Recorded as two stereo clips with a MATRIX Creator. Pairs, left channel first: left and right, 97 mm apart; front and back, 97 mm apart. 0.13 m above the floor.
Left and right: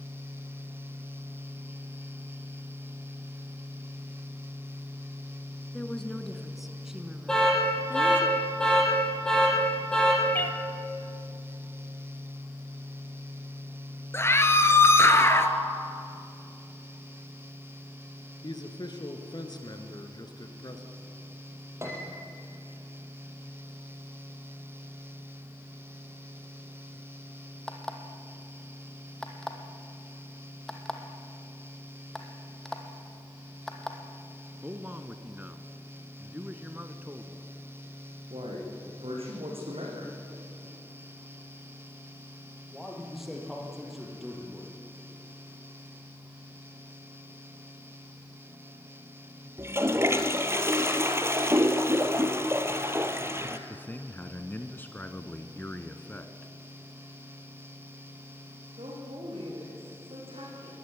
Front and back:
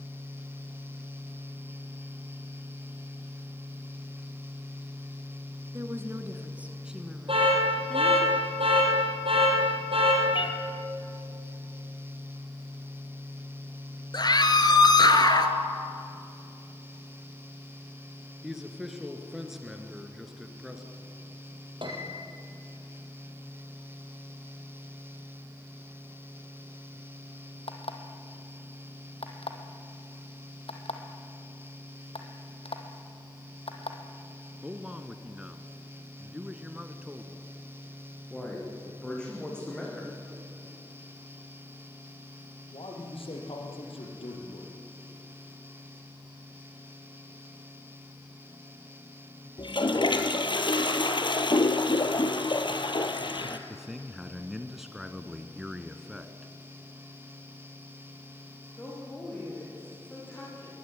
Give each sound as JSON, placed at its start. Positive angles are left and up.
{"t": 5.7, "sound": "a woman speaking", "azimuth_deg": 160, "distance_m": 1.7}
{"t": 7.3, "sound": "an alarm", "azimuth_deg": 175, "distance_m": 6.5}
{"t": 10.3, "sound": "a cat meowing", "azimuth_deg": 20, "distance_m": 2.0}
{"t": 14.1, "sound": "a scream", "azimuth_deg": 30, "distance_m": 2.0}
{"t": 18.4, "sound": "a man speaking", "azimuth_deg": 95, "distance_m": 2.5}
{"t": 21.8, "sound": "a piano", "azimuth_deg": -150, "distance_m": 4.0}
{"t": 27.7, "sound": "an alarm clock", "azimuth_deg": 5, "distance_m": 2.0}
{"t": 34.6, "sound": "a man speaking", "azimuth_deg": -120, "distance_m": 1.1}
{"t": 38.3, "sound": "a man speaking", "azimuth_deg": -80, "distance_m": 8.0}
{"t": 42.7, "sound": "a man speaking", "azimuth_deg": -5, "distance_m": 4.5}
{"t": 49.6, "sound": "a toilet flushing", "azimuth_deg": -30, "distance_m": 1.5}
{"t": 53.7, "sound": "a man speaking", "azimuth_deg": 100, "distance_m": 1.1}
{"t": 58.8, "sound": "a woman speaking", "azimuth_deg": -70, "distance_m": 6.5}